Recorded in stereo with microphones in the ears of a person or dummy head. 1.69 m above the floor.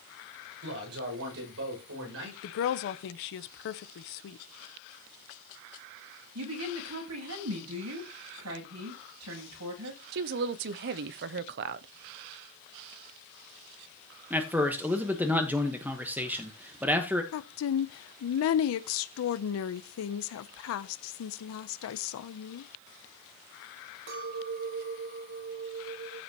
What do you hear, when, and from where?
0.6 s a man speaking: 80° right, 6 m
2.4 s a woman speaking: 50° left (ahead or behind), 0.8 m
6.3 s a woman speaking: 80° right, 8.5 m
10.1 s a woman speaking: 50° right (ahead or behind), 0.5 m
14.3 s a man speaking: 10° right (ahead or behind), 1.3 m
17.3 s a woman speaking: 80° left, 0.7 m
24.1 s a clink: 65° right (ahead or behind), 4.5 m